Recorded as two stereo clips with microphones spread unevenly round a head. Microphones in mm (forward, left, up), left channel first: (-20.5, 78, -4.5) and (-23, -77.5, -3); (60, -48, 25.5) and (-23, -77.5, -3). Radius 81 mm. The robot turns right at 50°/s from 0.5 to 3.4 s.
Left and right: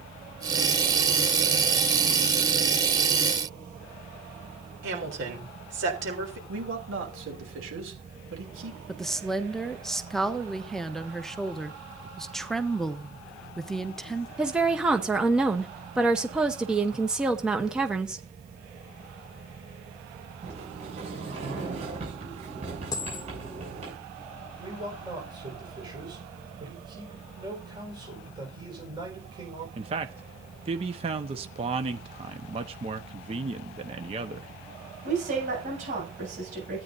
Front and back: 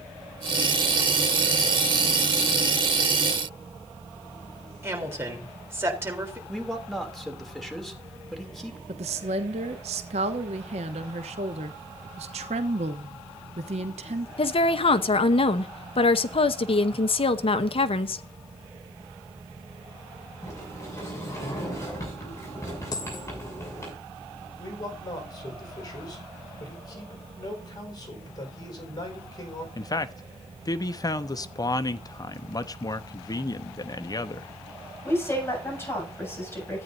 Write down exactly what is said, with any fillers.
Hamilton, September. We wot not, said the fishers, but he keep. But the slender, scholarly hand on her shoulder was trembling with the intent. His very haunts are unknown, but are supposed to be in concealed mountain caverns. We wot not, said the fishers, but he keep no counsel that he is a knight of King Arthur. In fact, Bibby found the spawning time much more convenient than any other. We say let them talk, persisted Ricky.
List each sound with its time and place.
4.8 s a woman speaking: 100° right, 3.5 m
6.5 s a man speaking: 70° right, 3 m
8.9 s a woman speaking: 175° left, 0.9 m
14.4 s a woman speaking: 5° right, 0.9 m
20.4 s a sliding door: 35° right, 7 m
22.9 s a dropped coin: 20° left, 1.3 m
24.6 s a man speaking: 25° right, 4.5 m
29.8 s a man speaking: 35° right, 1.0 m
35.0 s a woman speaking: 40° right, 8 m